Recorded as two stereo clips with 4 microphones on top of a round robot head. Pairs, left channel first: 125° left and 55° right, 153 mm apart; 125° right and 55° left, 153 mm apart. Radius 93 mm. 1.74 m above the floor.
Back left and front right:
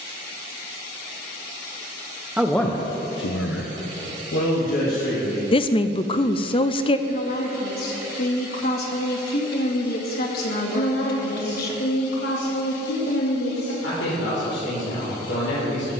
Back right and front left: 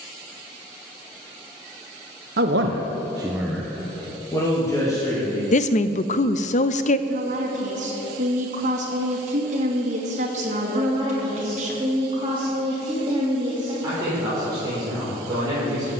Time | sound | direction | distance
2.4 | a man speaking | 30° left | 1.0 m
5.5 | a woman speaking | 175° right | 0.5 m
7.1 | a woman speaking | 100° left | 2.5 m
10.7 | a woman speaking | 115° left | 2.5 m
13.8 | a man speaking | 125° left | 5 m